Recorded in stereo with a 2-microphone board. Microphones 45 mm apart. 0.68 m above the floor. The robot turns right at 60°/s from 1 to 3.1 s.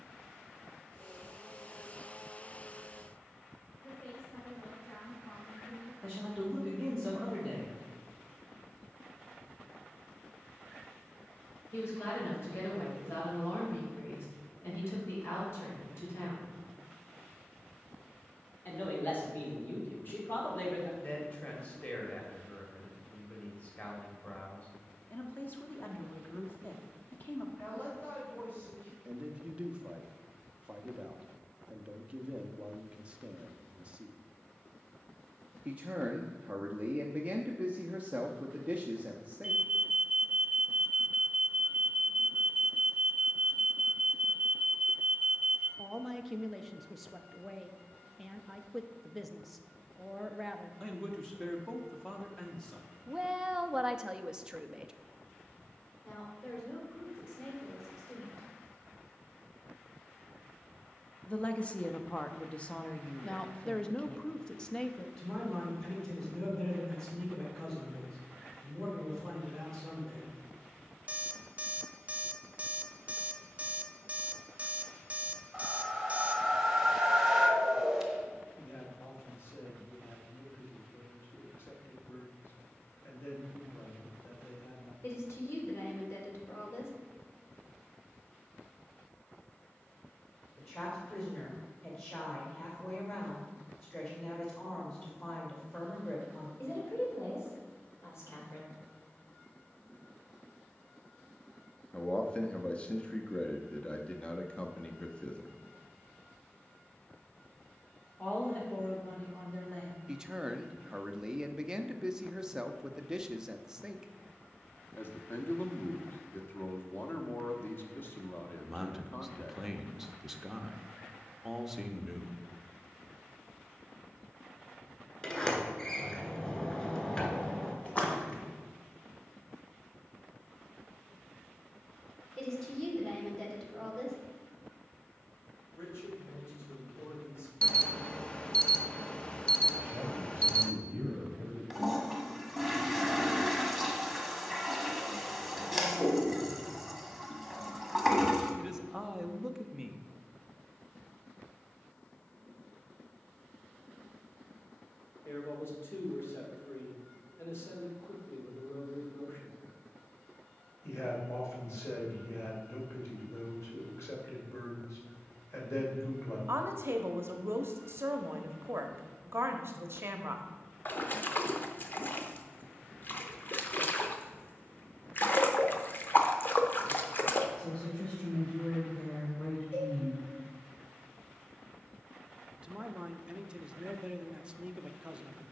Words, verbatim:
عشان tunggu the game some other day. He was glad enough to get away without an alarm being raised, and he took the out turn into town. And knowing less of me than you do, she probably re- Then Trent stared at her for a minute from beneath scowling brows. In a place where the underwood grew thick, there came a... Now let thy voice secure... And if you do fight, fight it out, and don't give in while you can stand and see. He turned hurriedly and began to busy herself with the dishes at the sink. All my accumulations were swept away, and I quit the business. Or rather... I am going to spare both the father and the son. Well, what I tell you is true, Major. Now, there is no proof that Snapefield is extinct. The legacy of a part would dishonor you. Now, there is no proof that Snapefield... To my mind, Pennington is no better than that sneak of a cousin of his. Morgan will find it out someday. We have often said that newspapers would accept their burdens and then complain that they had not. It is to you that I am indebted for all this. The trapped prisoner had shied halfway around, stretching out its arms to find a firmer grip on... Is it a pretty place? Asked Catherine. How often have I since regretted that I did not accompany her thither. All had borrowed money on their land. He turned hurriedly and began to busy herself with the dishes at the sink. As the pendulum moves, it throws one or more of these piston rod ends. The mountains, the plains, the sky, all seem new. It is to you that I am indebted for all this. Richard managed to implore these. It is I. Look at me. Ere bubbles too were set free and ascended quickly with a rotary motion. He had often said he had no pity to those who accepted burdens and then complained. On the table was a roast sirloin of pork, garnished with shamrock. So Sir Tristram endured their great dream. To my mind, Pennington is no better than that sneak of a cousin of his.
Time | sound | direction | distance
3.8 | a woman speaking | 55° left (ahead or behind) | 4 m
6.0 | a man speaking | 15° left (ahead or behind) | 1.8 m
11.7 | a woman speaking | 65° left (ahead or behind) | 4 m
18.6 | a man speaking | 45° left (ahead or behind) | 2.5 m
21.0 | a man speaking | 35° left (ahead or behind) | 1.8 m
25.1 | a woman speaking | 45° left (ahead or behind) | 1.1 m
27.6 | a woman speaking | 40° left (ahead or behind) | 3 m
29.1 | a man speaking | 25° right (ahead or behind) | 0.8 m
35.6 | a man speaking | 30° right (ahead or behind) | 0.6 m
39.4 | an alarm | 10° right (ahead or behind) | 0.7 m
45.8 | a woman speaking | centre (ahead or behind) | 0.5 m
50.8 | a man speaking | 15° left (ahead or behind) | 0.8 m
53.1 | a woman speaking | 15° right (ahead or behind) | 0.5 m
56.0 | a woman speaking | 50° left (ahead or behind) | 2 m
61.3 | a woman speaking | 25° left (ahead or behind) | 0.5 m
63.2 | a woman speaking | 15° left (ahead or behind) | 0.5 m
65.2 | a man speaking | 15° left (ahead or behind) | 4 m
71.1 | an alarm clock | 30° right (ahead or behind) | 0.6 m
75.5 | a whoosh | 10° right (ahead or behind) | 1.2 m
78.6 | a man speaking | 55° left (ahead or behind) | 1.4 m
85.0 | a woman speaking | 70° left (ahead or behind) | 2.0 m
90.6 | a woman speaking | 45° left (ahead or behind) | 2 m
96.6 | a woman speaking | 70° left (ahead or behind) | 3 m
101.9 | a man speaking | 25° left (ahead or behind) | 0.6 m
108.2 | a woman speaking | 35° left (ahead or behind) | 2.5 m
110.1 | a man speaking | 15° right (ahead or behind) | 0.5 m
114.9 | a man speaking | 45° left (ahead or behind) | 1.0 m
118.6 | a man speaking | 10° right (ahead or behind) | 0.7 m
125.2 | a sliding door | 20° left (ahead or behind) | 1.7 m
127.8 | a splash | 25° left (ahead or behind) | 1.6 m
132.4 | a woman speaking | 10° left (ahead or behind) | 2.5 m
135.7 | a man speaking | 65° left (ahead or behind) | 3 m
137.6 | an alarm | 20° left (ahead or behind) | 0.6 m
139.7 | a man speaking | 40° right (ahead or behind) | 2.5 m
141.7 | a toilet flushing | centre (ahead or behind) | 1.3 m
148.6 | a man speaking | 10° right (ahead or behind) | 0.7 m
155.2 | a man speaking | 60° left (ahead or behind) | 1.9 m
160.8 | a man speaking | 70° left (ahead or behind) | 2 m
166.5 | a woman speaking | 60° right (ahead or behind) | 0.9 m
170.8 | a splash | 45° left (ahead or behind) | 0.6 m
177.6 | a woman speaking | 30° left (ahead or behind) | 2.5 m
179.7 | a cowbell | 55° left (ahead or behind) | 3.5 m
182.6 | a man speaking | 20° right (ahead or behind) | 0.5 m